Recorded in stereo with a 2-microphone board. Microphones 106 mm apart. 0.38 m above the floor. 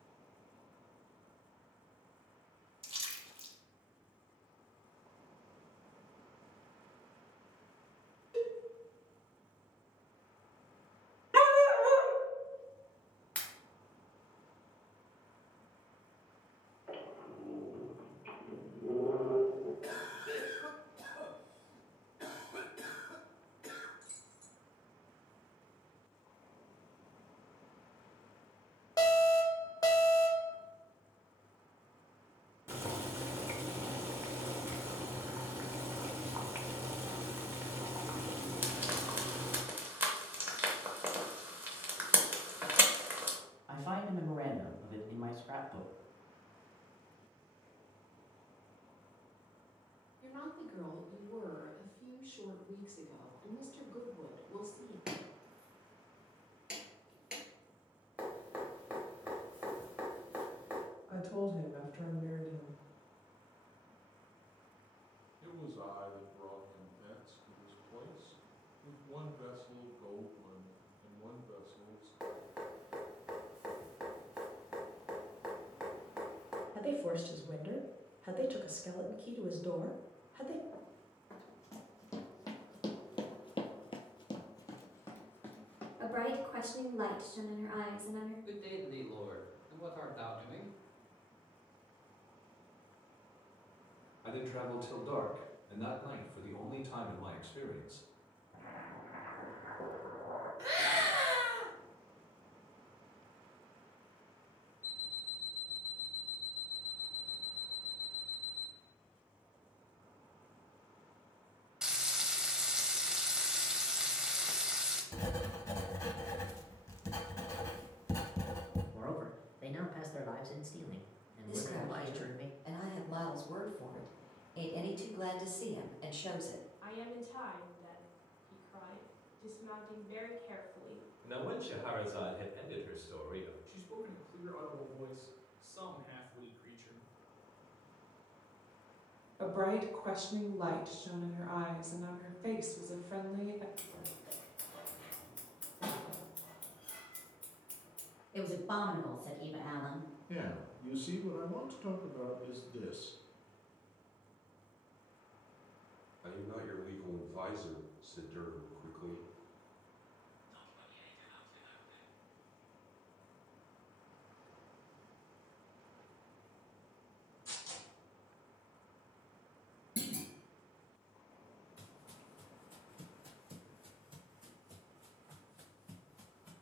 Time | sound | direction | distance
2.8 | a splash | 60° right (ahead or behind) | 0.6 m
8.3 | a cowbell | 5° right (ahead or behind) | 1.8 m
11.3 | a dog barking | 25° right (ahead or behind) | 0.9 m
13.3 | a pop | 15° left (ahead or behind) | 0.8 m
16.9 | a squeak | 10° right (ahead or behind) | 1.6 m
19.8 | a cough | 5° left (ahead or behind) | 0.8 m
24.0 | keys jangling | 40° left (ahead or behind) | 1.6 m
29.0 | an alarm | 35° left (ahead or behind) | 0.6 m
32.7 | boiling | 20° right (ahead or behind) | 0.6 m
38.6 | frying | 20° right (ahead or behind) | 0.7 m
43.7 | a woman speaking | 30° right (ahead or behind) | 1.8 m
50.2 | a woman speaking | 15° left (ahead or behind) | 1.4 m
55.1 | chopping | 10° right (ahead or behind) | 1.3 m
58.2 | dripping | 15° right (ahead or behind) | 1.1 m
61.1 | a woman speaking | centre (ahead or behind) | 1.7 m
65.4 | a man speaking | 40° right (ahead or behind) | 1.5 m
72.2 | dripping | 5° right (ahead or behind) | 1.0 m
76.8 | a woman speaking | 15° right (ahead or behind) | 0.8 m
80.7 | running footsteps | 20° left (ahead or behind) | 1.8 m
86.0 | a woman speaking | 25° right (ahead or behind) | 1.0 m
88.5 | a man speaking | 15° left (ahead or behind) | 1.2 m
94.2 | a man speaking | 25° left (ahead or behind) | 1.2 m
98.5 | boiling | 20° left (ahead or behind) | 1.9 m
100.6 | a scream | 30° right (ahead or behind) | 1.1 m
104.8 | an alarm clock | 30° left (ahead or behind) | 0.5 m
111.8 | frying | 5° right (ahead or behind) | 0.6 m
115.1 | writing | 30° left (ahead or behind) | 0.5 m
118.9 | a man speaking | 10° left (ahead or behind) | 0.8 m
121.5 | a woman speaking | 45° left (ahead or behind) | 1.2 m
126.8 | a woman speaking | 35° left (ahead or behind) | 1.7 m
131.2 | a man speaking | 25° right (ahead or behind) | 0.8 m
133.7 | a man speaking | 30° right (ahead or behind) | 1.0 m
139.4 | a woman speaking | 40° right (ahead or behind) | 1.0 m
143.8 | scissors | 15° left (ahead or behind) | 1.5 m
148.3 | a woman speaking | 20° left (ahead or behind) | 1.2 m
150.3 | a man speaking | 20° left (ahead or behind) | 0.8 m
156.2 | a man speaking | 30° right (ahead or behind) | 1.4 m
160.5 | whispering | 35° right (ahead or behind) | 1.5 m
167.4 | tearing paper | 25° left (ahead or behind) | 1.7 m
170.0 | a clunk | 15° right (ahead or behind) | 1.6 m
171.8 | footsteps | 35° right (ahead or behind) | 1.4 m